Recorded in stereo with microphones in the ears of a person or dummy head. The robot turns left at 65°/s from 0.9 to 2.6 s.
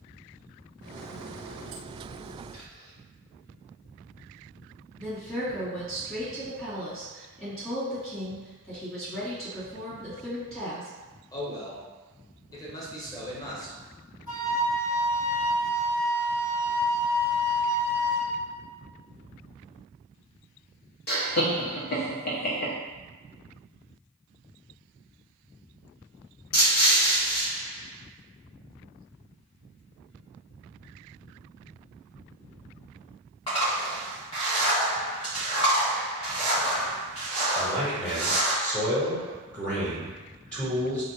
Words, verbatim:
Then Ferko went straight to the palace and told the king that he was ready to perform the third task. Oh well, if it must be so, it must. Soil, grain, tools,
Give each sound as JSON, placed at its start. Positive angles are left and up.
{"t": 2.5, "sound": "whispering", "side_deg": 45, "distance_m": 0.8}
{"t": 5.0, "sound": "a woman speaking", "side_deg": 0, "distance_m": 1.8}
{"t": 11.3, "sound": "a man speaking", "side_deg": 25, "distance_m": 0.8}
{"t": 14.3, "sound": "a flute", "side_deg": -10, "distance_m": 1.2}
{"t": 21.1, "sound": "laughter", "side_deg": 50, "distance_m": 0.7}
{"t": 26.5, "sound": "an explosion", "side_deg": 45, "distance_m": 0.8}
{"t": 33.5, "sound": "a zipper", "side_deg": 20, "distance_m": 0.6}
{"t": 37.5, "sound": "a man speaking", "side_deg": 5, "distance_m": 1.5}